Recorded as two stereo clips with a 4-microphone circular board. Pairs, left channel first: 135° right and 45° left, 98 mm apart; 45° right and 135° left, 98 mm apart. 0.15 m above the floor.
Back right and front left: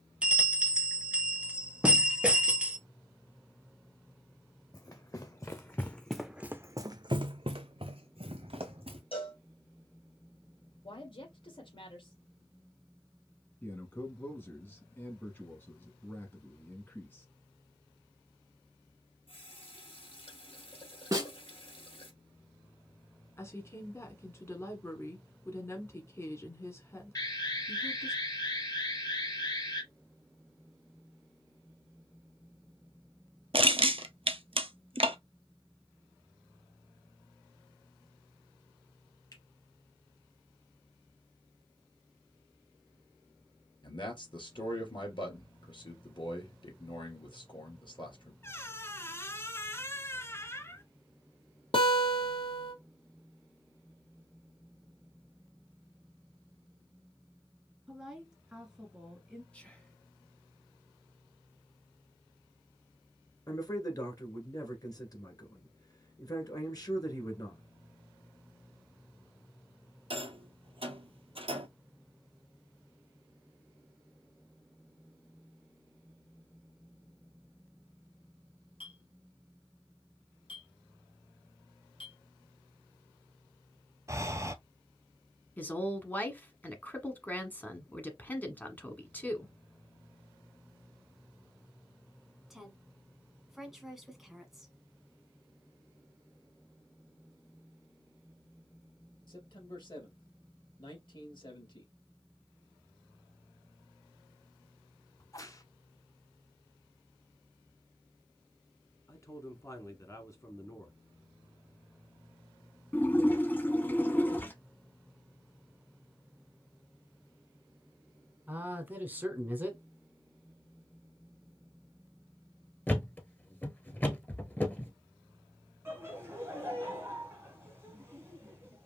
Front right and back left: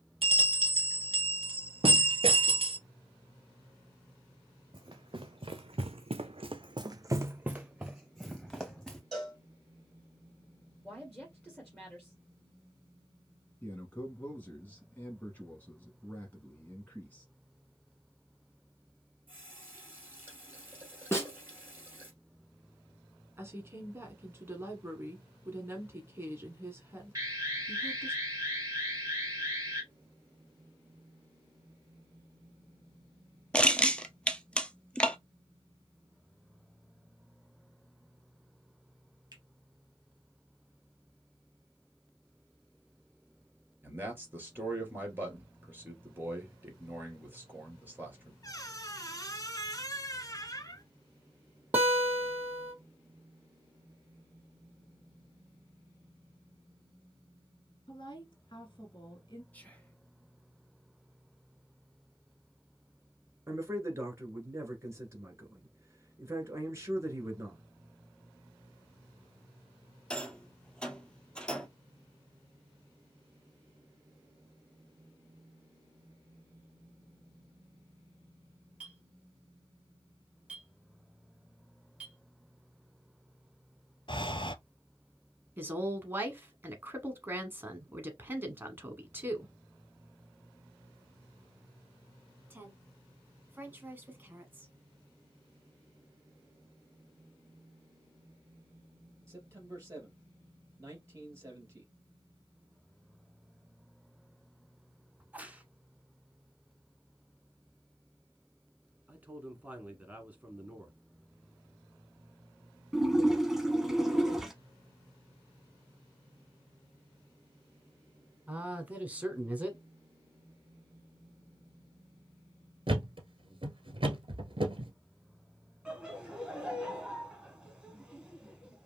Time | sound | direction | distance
0.2 | a bell | 125° left | 0.7 m
4.7 | running footsteps | 175° left | 1.2 m
9.1 | a cowbell | 135° right | 2.5 m
10.8 | a woman speaking | 135° right | 2.5 m
13.6 | a man speaking | 90° right | 1.1 m
19.3 | a running tap | 155° right | 3 m
21.1 | a snare drum | 5° left | 1.6 m
23.4 | a woman speaking | 175° right | 1.2 m
27.1 | an alarm | straight behind | 3.5 m
33.5 | crushing | 35° left | 0.6 m
39.3 | a finger snap | straight behind | 2.5 m
43.8 | a man speaking | 160° right | 2.5 m
48.4 | a squeak | 80° right | 0.7 m
51.7 | a guitar | 150° right | 1.6 m
57.9 | a woman speaking | 35° right | 2 m
59.5 | whispering | 80° right | 1.2 m
63.5 | a man speaking | 170° right | 1.8 m
70.1 | a rattle | 35° left | 0.7 m
78.8 | a clink | 145° right | 2.5 m
84.1 | breathing | 15° right | 0.5 m
85.6 | a woman speaking | 175° left | 1.1 m
92.5 | a woman speaking | 125° left | 1.2 m
99.3 | a man speaking | 165° right | 2.5 m
105.2 | a crack | 160° right | 0.8 m
109.1 | a man speaking | 160° right | 1.3 m
112.9 | a splash | 145° right | 0.8 m
118.5 | a man speaking | 85° left | 1.1 m
122.9 | a thud | 155° left | 0.9 m
125.8 | laughter | 65° left | 1.5 m